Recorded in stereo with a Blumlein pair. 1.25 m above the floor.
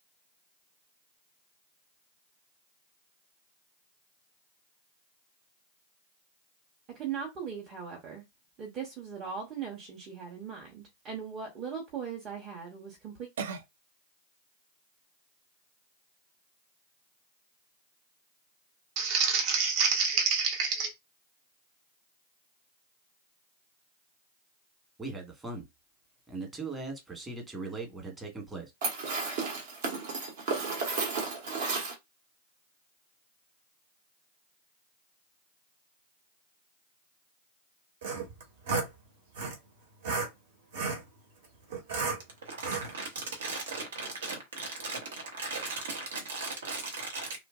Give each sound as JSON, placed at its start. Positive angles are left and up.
{"t": 6.9, "sound": "a woman speaking", "azimuth_deg": -35, "distance_m": 0.9}
{"t": 13.4, "sound": "a cough", "azimuth_deg": -60, "distance_m": 0.6}
{"t": 19.0, "sound": "crumpling", "azimuth_deg": -45, "distance_m": 0.8}
{"t": 25.0, "sound": "a man speaking", "azimuth_deg": -10, "distance_m": 1.1}
{"t": 28.8, "sound": "dishes clattering", "azimuth_deg": -55, "distance_m": 1.0}
{"t": 38.0, "sound": "sawing", "azimuth_deg": -55, "distance_m": 1.2}
{"t": 42.2, "sound": "crumpling", "azimuth_deg": -65, "distance_m": 0.8}